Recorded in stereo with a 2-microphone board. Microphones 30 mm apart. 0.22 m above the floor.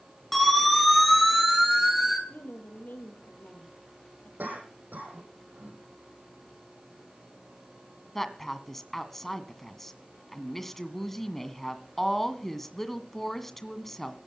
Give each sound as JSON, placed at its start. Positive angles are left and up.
{"t": 0.3, "sound": "a siren", "side_deg": 5, "distance_m": 4.0}
{"t": 2.3, "sound": "a woman speaking", "side_deg": 75, "distance_m": 6.0}
{"t": 4.4, "sound": "a cough", "side_deg": -75, "distance_m": 9.0}
{"t": 8.2, "sound": "a woman speaking", "side_deg": 10, "distance_m": 1.8}